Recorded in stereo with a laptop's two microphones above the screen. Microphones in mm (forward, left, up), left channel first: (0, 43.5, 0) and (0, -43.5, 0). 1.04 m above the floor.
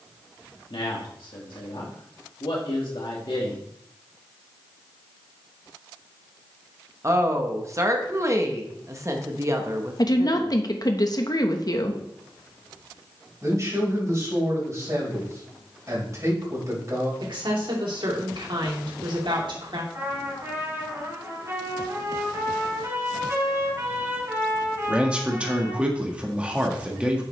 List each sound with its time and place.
0.7 s a man speaking: 65° left (ahead or behind), 1.7 m
7.0 s a woman speaking: 35° right (ahead or behind), 0.9 m
10.0 s a woman speaking: 50° left (ahead or behind), 1.1 m
13.4 s a man speaking: 35° right (ahead or behind), 4.5 m
17.2 s a woman speaking: 65° right (ahead or behind), 3 m
19.9 s a trumpet: 35° right (ahead or behind), 4 m
24.9 s a man speaking: 15° right (ahead or behind), 1.4 m